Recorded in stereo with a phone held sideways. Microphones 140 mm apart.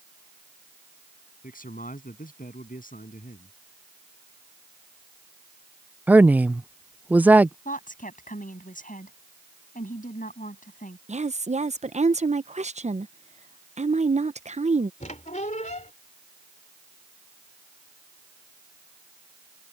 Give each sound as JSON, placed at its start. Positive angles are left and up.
{"t": 1.4, "sound": "a man speaking", "side_deg": 80}
{"t": 6.1, "sound": "a woman speaking", "side_deg": -10}
{"t": 7.7, "sound": "a woman speaking", "side_deg": 70}
{"t": 11.1, "sound": "a woman speaking", "side_deg": -55}
{"t": 15.0, "sound": "a squeak", "side_deg": 55}